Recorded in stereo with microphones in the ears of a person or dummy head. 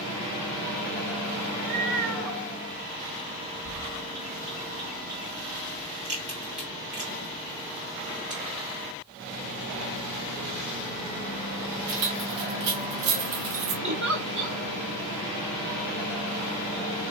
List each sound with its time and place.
1.5 s a cat meowing: 65° right (ahead or behind), 2.5 m
3.6 s a bird: 80° right, 1.4 m
6.0 s a crack: 35° right (ahead or behind), 1.1 m
11.9 s keys jangling: 75° right (ahead or behind), 1.4 m
13.8 s a giggle: 55° right (ahead or behind), 2.5 m